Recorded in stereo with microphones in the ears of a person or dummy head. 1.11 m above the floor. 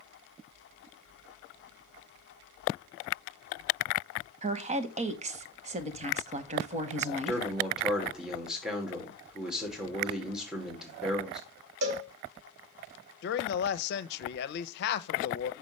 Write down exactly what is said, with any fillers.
Her head aches, said the tax collector for his wife. Durham looked hard at the young scoundrel, who was such a worthy instrument of barrels. During the last century, at least half of the work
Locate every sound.
4.4 s a woman speaking: 35° right (ahead or behind), 1.0 m
7.3 s a man speaking: centre (ahead or behind), 2.5 m
11.8 s a cowbell: 85° right, 2.5 m
13.2 s a man speaking: 60° left (ahead or behind), 0.7 m